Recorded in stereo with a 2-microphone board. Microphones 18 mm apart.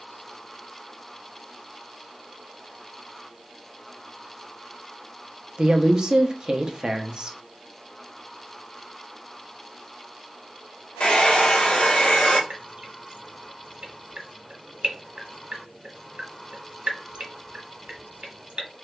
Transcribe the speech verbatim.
The elusive Kate Ferris.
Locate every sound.
5.6 s a woman speaking: 45° right (ahead or behind), 0.6 m
11.0 s a hair dryer: 75° left (ahead or behind), 1.1 m
12.5 s dripping: 65° right (ahead or behind), 1.1 m